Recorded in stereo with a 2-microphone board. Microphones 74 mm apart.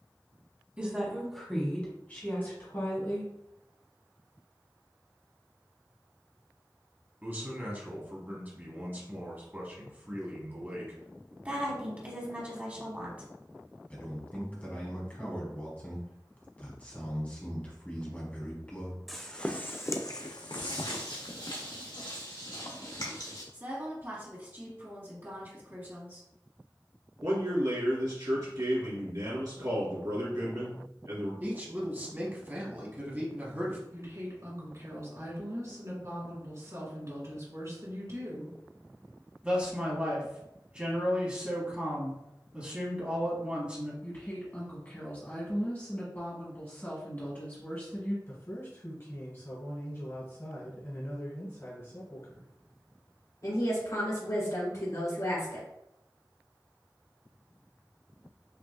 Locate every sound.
0.8 s a woman speaking: 15° right (ahead or behind), 1.1 m; by 3.3 s 45° left (ahead or behind), 1.6 m
7.2 s a man speaking: 25° right (ahead or behind), 1.1 m
11.4 s a woman speaking: 15° right (ahead or behind), 1.2 m
13.9 s a man speaking: 20° left (ahead or behind), 1.3 m
19.1 s footsteps: centre (ahead or behind), 0.7 m; by 23.4 s 60° left (ahead or behind), 2 m
23.5 s a woman speaking: 30° right (ahead or behind), 1.7 m
27.2 s a man speaking: 60° right (ahead or behind), 2 m
31.4 s a man speaking: 25° right (ahead or behind), 1.0 m
33.9 s a woman speaking: 50° right (ahead or behind), 2 m
39.4 s a man speaking: 15° right (ahead or behind), 1.5 m
44.0 s a woman speaking: 25° left (ahead or behind), 1.2 m
48.3 s a man speaking: 40° left (ahead or behind), 1.6 m
53.4 s a woman speaking: 55° left (ahead or behind), 1.7 m